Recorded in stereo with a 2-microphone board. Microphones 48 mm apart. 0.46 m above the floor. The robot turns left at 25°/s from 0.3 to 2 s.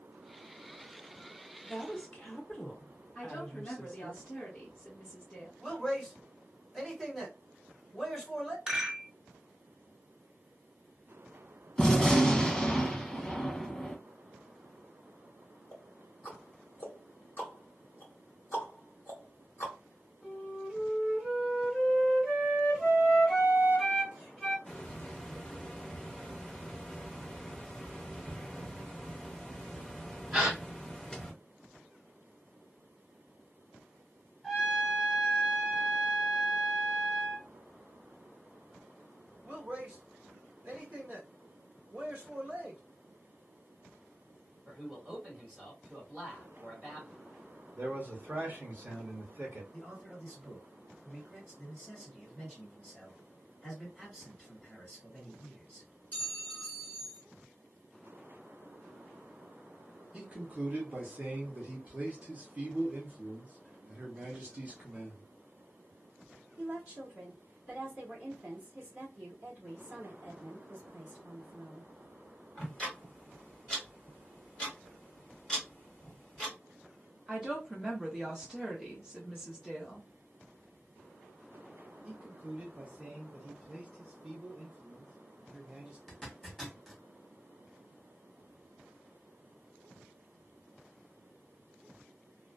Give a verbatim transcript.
That is capital. I don't remember the austerity, said Missus Dale. We'll raise anything that weighs for a lit. Anything that wears four legs. For who will open himself to a blab or a babbler. There was a thrashing sound in the thicket. The author of this book, who regrets the necessity of mentioning himself, has been absent from Paris for many years. He concluded by saying that he placed his feeble influence at Her Majesty's command. He loved children, but as they were infants, his nephew, Edwy, son of Edmund, was placed on the throne. I don't remember the austerity, said Missus Dale. He concluded by saying that he placed his feeble influence at Her Majesty.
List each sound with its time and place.
1.6 s a woman speaking: 30° left (ahead or behind), 0.8 m; by 4.2 s 25° left (ahead or behind), 0.8 m
3.1 s a woman speaking: 20° left (ahead or behind), 1.2 m
5.6 s a man speaking: centre (ahead or behind), 1.4 m
8.7 s a rattle: 10° right (ahead or behind), 1.1 m
11.8 s a gunshot: 15° left (ahead or behind), 0.5 m
15.7 s ticking: 40° left (ahead or behind), 1.4 m
20.2 s a flute: centre (ahead or behind), 1.7 m
24.7 s a hiss: 20° left (ahead or behind), 0.7 m
30.3 s a gasp: 20° right (ahead or behind), 1.4 m
34.4 s a trumpet: 10° left (ahead or behind), 1.7 m
39.4 s a man speaking: 30° right (ahead or behind), 0.9 m
44.7 s a man speaking: 10° right (ahead or behind), 1.4 m
47.8 s a man speaking: 45° right (ahead or behind), 1.0 m
49.7 s a man speaking: 20° left (ahead or behind), 1.6 m
56.1 s a clink: 30° left (ahead or behind), 1.2 m
60.1 s a man speaking: 35° right (ahead or behind), 0.9 m
66.6 s a woman speaking: 25° right (ahead or behind), 1.0 m
72.6 s ticking: 15° left (ahead or behind), 1.5 m
77.3 s a woman speaking: 15° right (ahead or behind), 0.8 m
82.0 s a man speaking: 20° right (ahead or behind), 0.7 m
86.1 s a zipper: 5° left (ahead or behind), 0.9 m